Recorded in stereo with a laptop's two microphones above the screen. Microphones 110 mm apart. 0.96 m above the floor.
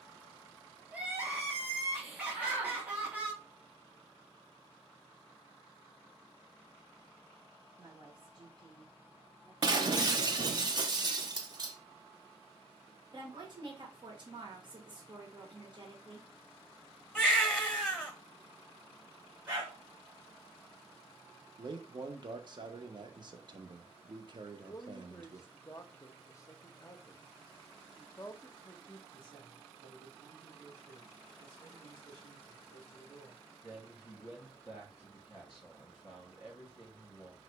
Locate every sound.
0.9 s crying: 10° right (ahead or behind), 0.9 m
2.3 s a shout: 35° left (ahead or behind), 2.5 m
7.8 s a woman speaking: 40° right (ahead or behind), 0.9 m
9.6 s breaking glass: 40° right (ahead or behind), 0.6 m
13.1 s a woman speaking: 45° right (ahead or behind), 1.0 m
17.1 s a baby crying: 10° left (ahead or behind), 0.8 m
19.5 s a dog barking: 20° right (ahead or behind), 1.2 m
21.6 s a man speaking: 45° right (ahead or behind), 0.6 m
24.5 s a man speaking: 30° left (ahead or behind), 0.6 m
29.1 s a man speaking: 10° left (ahead or behind), 1.2 m
33.6 s a man speaking: 45° left (ahead or behind), 1.2 m